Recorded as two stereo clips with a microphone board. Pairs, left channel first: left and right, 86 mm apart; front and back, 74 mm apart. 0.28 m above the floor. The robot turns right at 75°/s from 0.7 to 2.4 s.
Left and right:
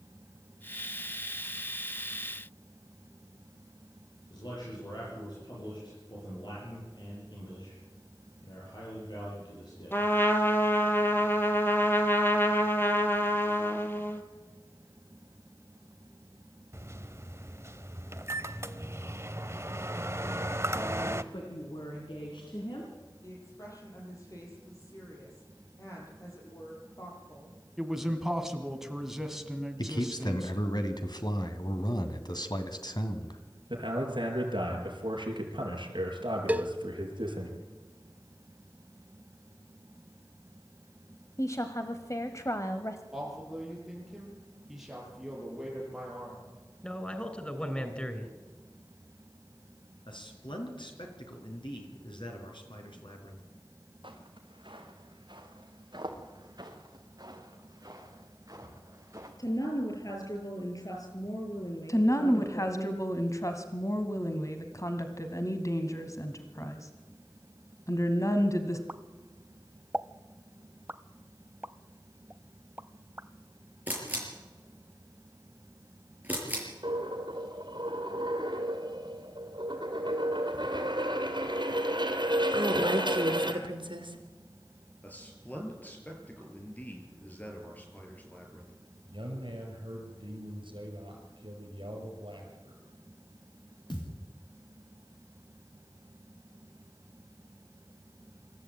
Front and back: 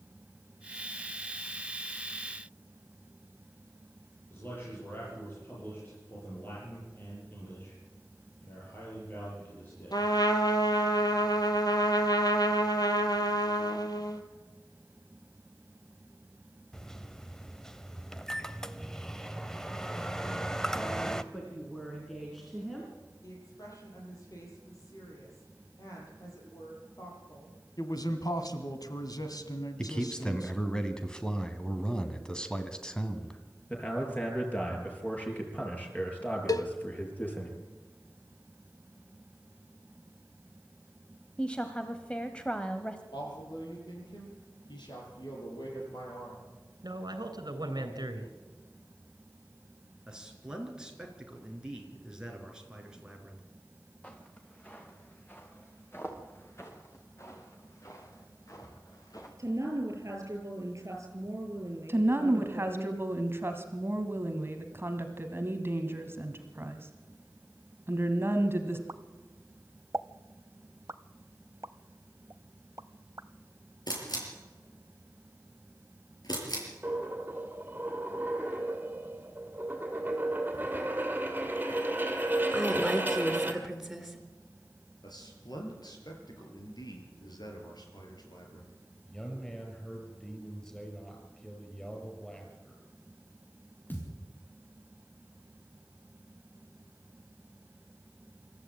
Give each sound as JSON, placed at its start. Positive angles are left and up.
{"t": 4.3, "sound": "a man speaking", "azimuth_deg": 60, "distance_m": 8.0}
{"t": 9.9, "sound": "a trumpet", "azimuth_deg": 25, "distance_m": 1.9}
{"t": 16.7, "sound": "a microwave", "azimuth_deg": -75, "distance_m": 0.9}
{"t": 21.3, "sound": "a woman speaking", "azimuth_deg": 90, "distance_m": 3.5}
{"t": 23.2, "sound": "a woman speaking", "azimuth_deg": 40, "distance_m": 7.0}
{"t": 27.8, "sound": "a man speaking", "azimuth_deg": -5, "distance_m": 2.0}
{"t": 29.8, "sound": "a man speaking", "azimuth_deg": 80, "distance_m": 1.9}
{"t": 33.7, "sound": "a man speaking", "azimuth_deg": -70, "distance_m": 5.0}
{"t": 36.5, "sound": "a cowbell", "azimuth_deg": -20, "distance_m": 0.7}
{"t": 41.4, "sound": "a woman speaking", "azimuth_deg": 70, "distance_m": 1.2}
{"t": 43.1, "sound": "a man speaking", "azimuth_deg": -5, "distance_m": 7.5}
{"t": 46.8, "sound": "a man speaking", "azimuth_deg": 165, "distance_m": 2.5}
{"t": 50.1, "sound": "a man speaking", "azimuth_deg": 100, "distance_m": 4.0}
{"t": 54.0, "sound": "footsteps", "azimuth_deg": -70, "distance_m": 5.0}
{"t": 59.4, "sound": "a woman speaking", "azimuth_deg": 135, "distance_m": 7.0}
{"t": 61.9, "sound": "a woman speaking", "azimuth_deg": 130, "distance_m": 1.6}
{"t": 68.9, "sound": "a pop", "azimuth_deg": -150, "distance_m": 0.7}
{"t": 73.9, "sound": "a camera shutter", "azimuth_deg": -20, "distance_m": 6.5}
{"t": 76.8, "sound": "a dropped coin", "azimuth_deg": -115, "distance_m": 2.5}
{"t": 82.5, "sound": "a woman speaking", "azimuth_deg": -90, "distance_m": 3.5}
{"t": 85.0, "sound": "a man speaking", "azimuth_deg": 20, "distance_m": 5.0}
{"t": 89.0, "sound": "a man speaking", "azimuth_deg": -80, "distance_m": 6.0}
{"t": 93.9, "sound": "a thud", "azimuth_deg": 65, "distance_m": 5.0}